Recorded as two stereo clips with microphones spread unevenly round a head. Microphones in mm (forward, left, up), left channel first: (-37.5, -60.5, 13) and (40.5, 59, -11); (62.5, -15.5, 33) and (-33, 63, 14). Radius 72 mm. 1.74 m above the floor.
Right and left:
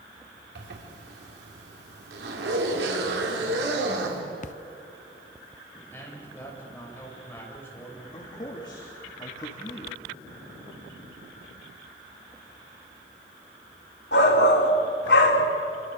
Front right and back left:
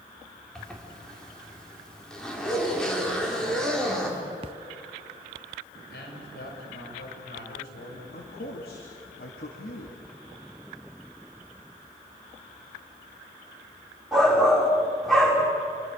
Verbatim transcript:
And that's not what matters, Lord. Of course, I cook meat.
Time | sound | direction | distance
0.6 | a zipper | 45° left | 4.5 m
4.4 | a splash | 165° right | 0.6 m
5.9 | a man speaking | 50° right | 6.5 m
8.1 | a man speaking | 60° right | 3 m
14.1 | a shout | 125° right | 4.5 m